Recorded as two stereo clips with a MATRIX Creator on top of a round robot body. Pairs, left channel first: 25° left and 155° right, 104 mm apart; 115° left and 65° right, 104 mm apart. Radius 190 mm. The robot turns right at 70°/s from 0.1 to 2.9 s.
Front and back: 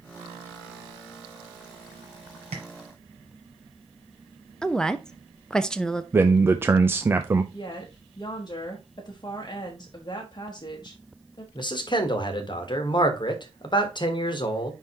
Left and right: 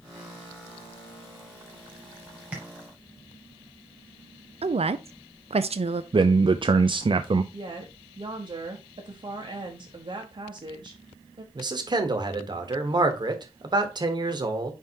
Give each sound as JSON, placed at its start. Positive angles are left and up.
{"t": 2.5, "sound": "tapping", "azimuth_deg": -145, "distance_m": 1.6}
{"t": 4.6, "sound": "a woman speaking", "azimuth_deg": -60, "distance_m": 0.8}
{"t": 6.1, "sound": "a man speaking", "azimuth_deg": -95, "distance_m": 0.6}
{"t": 7.5, "sound": "a woman speaking", "azimuth_deg": -25, "distance_m": 1.2}
{"t": 11.6, "sound": "a man speaking", "azimuth_deg": -20, "distance_m": 1.4}